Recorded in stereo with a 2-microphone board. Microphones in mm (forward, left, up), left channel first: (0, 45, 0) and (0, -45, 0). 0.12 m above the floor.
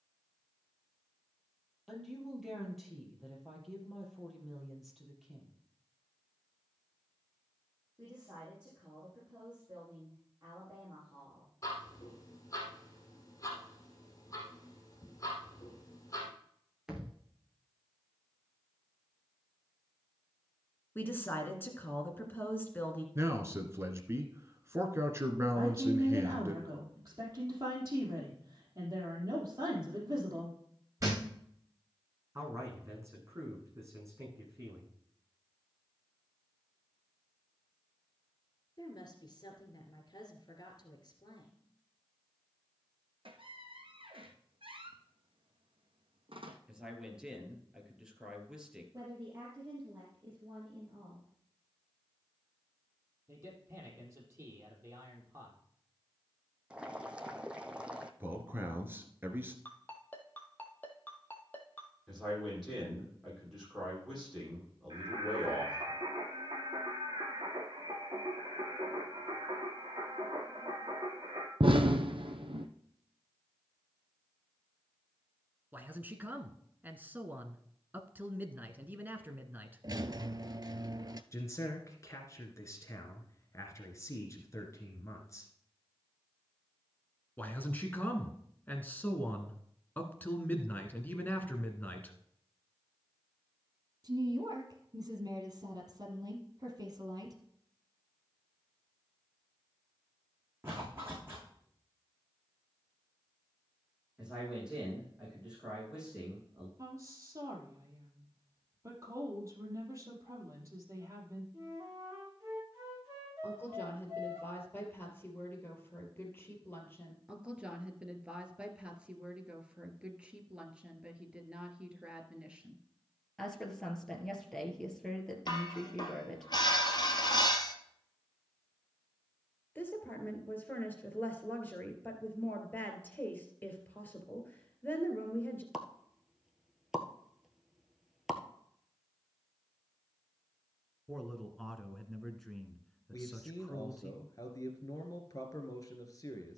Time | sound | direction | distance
1.9 | a woman speaking | centre (ahead or behind) | 3.5 m
8.0 | a woman speaking | 20° right (ahead or behind) | 5.5 m
11.6 | ticking | 35° left (ahead or behind) | 2.5 m
16.9 | a thud | 10° right (ahead or behind) | 3 m
20.9 | a woman speaking | 25° left (ahead or behind) | 1.8 m
23.1 | a man speaking | 30° right (ahead or behind) | 1.3 m
25.6 | a woman speaking | 35° right (ahead or behind) | 3.5 m
31.0 | a thud | 30° right (ahead or behind) | 5 m
32.4 | a man speaking | 30° right (ahead or behind) | 6.5 m
38.8 | a woman speaking | 50° left (ahead or behind) | 2.5 m
43.2 | a squeak | 75° right (ahead or behind) | 1.6 m
46.7 | a man speaking | 10° right (ahead or behind) | 2.5 m
48.9 | a woman speaking | 25° right (ahead or behind) | 3 m
53.3 | a man speaking | 30° right (ahead or behind) | 4.5 m
56.7 | boiling | 10° right (ahead or behind) | 0.9 m
58.2 | a man speaking | 25° right (ahead or behind) | 1.7 m
59.6 | a ringtone | 20° left (ahead or behind) | 1.7 m
62.1 | a man speaking | centre (ahead or behind) | 6 m
64.9 | singing | 40° right (ahead or behind) | 3 m
71.6 | an explosion | 75° right (ahead or behind) | 1.0 m
75.7 | a man speaking | 20° right (ahead or behind) | 1.1 m
79.8 | a squeak | 50° right (ahead or behind) | 0.5 m
81.3 | a man speaking | 35° left (ahead or behind) | 1.8 m
87.4 | a man speaking | 20° left (ahead or behind) | 1.4 m
94.0 | a woman speaking | 45° right (ahead or behind) | 3.5 m
100.6 | a zipper | 25° right (ahead or behind) | 4.5 m
104.2 | a man speaking | 10° right (ahead or behind) | 5.5 m
106.8 | a woman speaking | 35° right (ahead or behind) | 3.5 m
111.5 | a flute | 30° right (ahead or behind) | 4 m
113.4 | a woman speaking | 20° left (ahead or behind) | 3.5 m
117.3 | a woman speaking | 10° right (ahead or behind) | 1.9 m
123.4 | a woman speaking | 5° left (ahead or behind) | 2.5 m
125.5 | dishes clattering | 50° left (ahead or behind) | 2 m
129.8 | a woman speaking | 20° left (ahead or behind) | 2 m
135.7 | a pop | 5° right (ahead or behind) | 1.2 m
141.1 | a man speaking | 5° left (ahead or behind) | 1.1 m
143.1 | a man speaking | 40° left (ahead or behind) | 1.7 m